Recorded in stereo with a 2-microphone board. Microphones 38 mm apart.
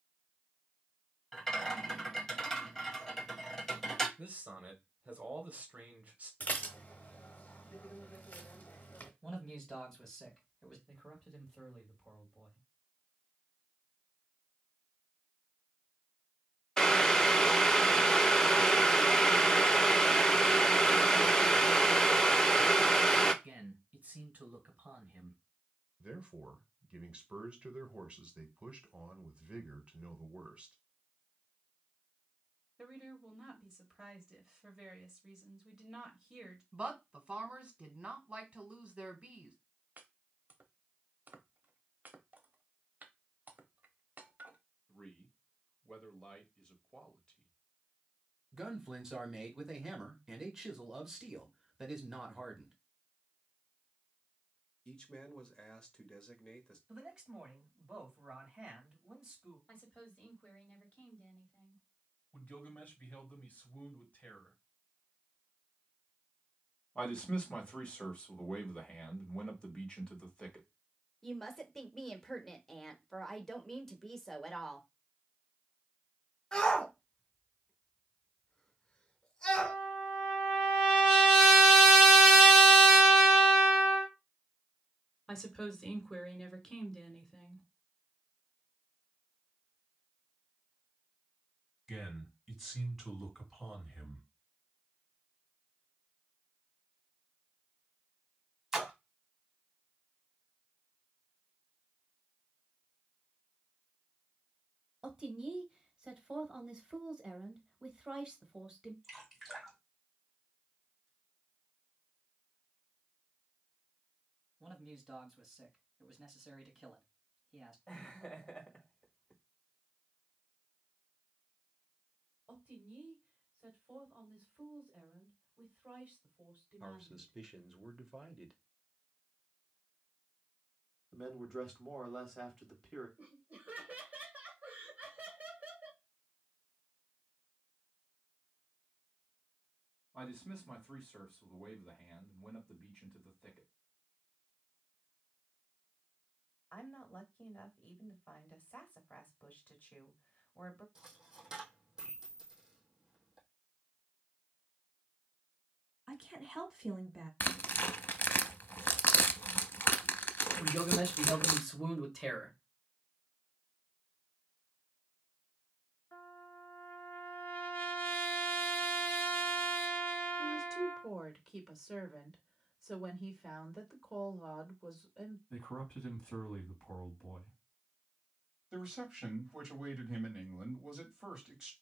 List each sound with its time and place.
1.3 s a rattle: 5° left (ahead or behind), 0.8 m
4.2 s a man speaking: 40° right (ahead or behind), 1.3 m
6.4 s dishes clattering: 50° left (ahead or behind), 1.0 m
9.2 s a man speaking: 10° left (ahead or behind), 2 m
10.9 s a man speaking: 10° left (ahead or behind), 2.5 m
16.8 s boiling: 15° left (ahead or behind), 0.5 m
23.4 s a man speaking: 45° right (ahead or behind), 1.4 m
26.0 s a man speaking: 30° right (ahead or behind), 1.1 m
32.8 s a woman speaking: 15° right (ahead or behind), 1.7 m
36.7 s a woman speaking: 30° right (ahead or behind), 1.1 m
40.0 s chopping: 50° right (ahead or behind), 0.7 m
44.9 s a man speaking: 20° left (ahead or behind), 1.3 m
48.5 s a man speaking: 15° right (ahead or behind), 1.1 m
54.9 s a man speaking: 20° left (ahead or behind), 1.0 m
56.9 s a man speaking: 20° right (ahead or behind), 2 m
59.7 s a woman speaking: 30° left (ahead or behind), 2 m
62.3 s a man speaking: 35° left (ahead or behind), 2.5 m
67.0 s a man speaking: 25° left (ahead or behind), 1.5 m
71.2 s a woman speaking: 5° left (ahead or behind), 0.9 m
76.5 s a shout: 15° left (ahead or behind), 1.2 m
79.6 s a trumpet: 5° left (ahead or behind), 2.5 m
85.3 s a woman speaking: 5° left (ahead or behind), 1.3 m
91.9 s a man speaking: 5° right (ahead or behind), 2.5 m
98.7 s a splash: 15° right (ahead or behind), 1.0 m
105.0 s a woman speaking: 15° right (ahead or behind), 0.9 m
109.0 s dripping: centre (ahead or behind), 2 m
114.6 s a man speaking: centre (ahead or behind), 1.7 m
117.9 s laughter: 20° left (ahead or behind), 1.5 m
122.5 s a woman speaking: 40° right (ahead or behind), 1.9 m
126.8 s a man speaking: 10° right (ahead or behind), 0.9 m
131.1 s a man speaking: 5° left (ahead or behind), 2 m
133.2 s laughter: 40° right (ahead or behind), 1.7 m
140.1 s a man speaking: 5° left (ahead or behind), 1.8 m
146.7 s a woman speaking: 45° left (ahead or behind), 1.3 m
150.9 s a dropped coin: 20° right (ahead or behind), 1.4 m
156.1 s a woman speaking: 20° right (ahead or behind), 1.1 m
157.4 s tearing paper: 60° left (ahead or behind), 0.5 m
160.6 s a man speaking: 5° right (ahead or behind), 1.6 m
166.1 s a trumpet: 60° left (ahead or behind), 1.1 m
170.4 s a woman speaking: 5° left (ahead or behind), 0.8 m
175.5 s a man speaking: 15° left (ahead or behind), 2.5 m
178.7 s a man speaking: 15° right (ahead or behind), 2 m